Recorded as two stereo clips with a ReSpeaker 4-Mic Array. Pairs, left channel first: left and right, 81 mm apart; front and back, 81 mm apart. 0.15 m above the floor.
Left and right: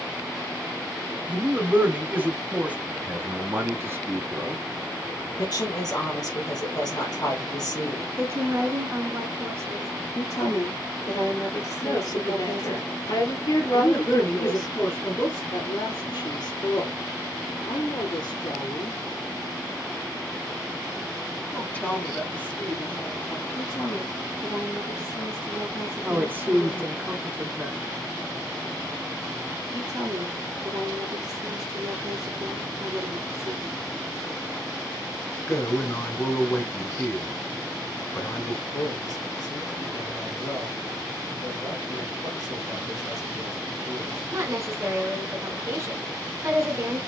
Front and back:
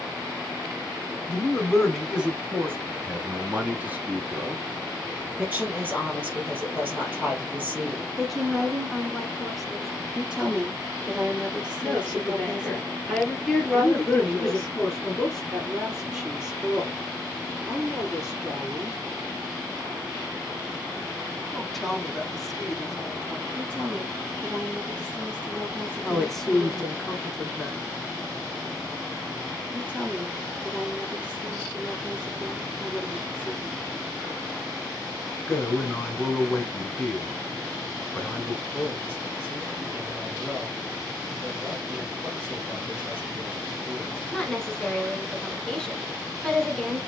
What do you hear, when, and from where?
1.3 s a man speaking: 50° right, 1.5 m; by 2.8 s 150° right, 1.6 m
2.9 s a man speaking: 125° right, 1.4 m
5.4 s a woman speaking: 110° left, 4 m
8.2 s a woman speaking: 90° right, 1.5 m
10.2 s a woman speaking: 105° left, 3 m
11.8 s a woman speaking: 80° left, 3.5 m
13.7 s a man speaking: 85° left, 1.4 m
15.5 s a woman speaking: 100° left, 3.5 m
21.5 s a woman speaking: 85° left, 1.3 m
23.6 s a woman speaking: 120° left, 3 m
26.0 s a woman speaking: 80° right, 1.1 m
29.7 s a woman speaking: 110° right, 3 m
35.5 s a man speaking: 70° left, 1.5 m
38.7 s a man speaking: 110° left, 4 m
44.3 s a woman speaking: 75° right, 1.4 m